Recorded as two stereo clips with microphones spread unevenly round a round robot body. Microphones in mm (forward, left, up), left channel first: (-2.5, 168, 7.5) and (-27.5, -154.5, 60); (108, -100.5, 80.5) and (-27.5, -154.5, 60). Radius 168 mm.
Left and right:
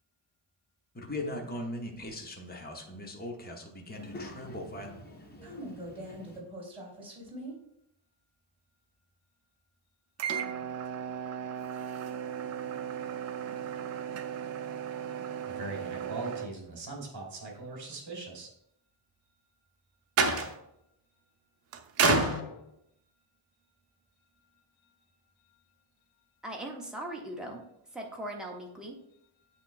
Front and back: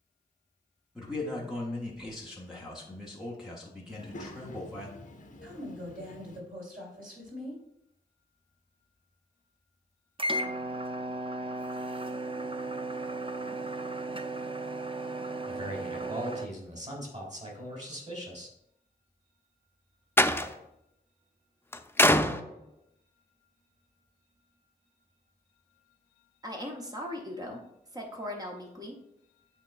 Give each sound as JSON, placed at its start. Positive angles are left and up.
{"t": 0.9, "sound": "a man speaking", "azimuth_deg": 125, "distance_m": 1.0}
{"t": 3.9, "sound": "a child speaking", "azimuth_deg": 40, "distance_m": 1.0}
{"t": 5.4, "sound": "a woman speaking", "azimuth_deg": -170, "distance_m": 3.0}
{"t": 10.2, "sound": "a microwave", "azimuth_deg": -130, "distance_m": 0.6}
{"t": 15.5, "sound": "a man speaking", "azimuth_deg": -130, "distance_m": 3.0}
{"t": 20.2, "sound": "a door slam", "azimuth_deg": -60, "distance_m": 0.5}
{"t": 26.4, "sound": "a woman speaking", "azimuth_deg": 170, "distance_m": 1.0}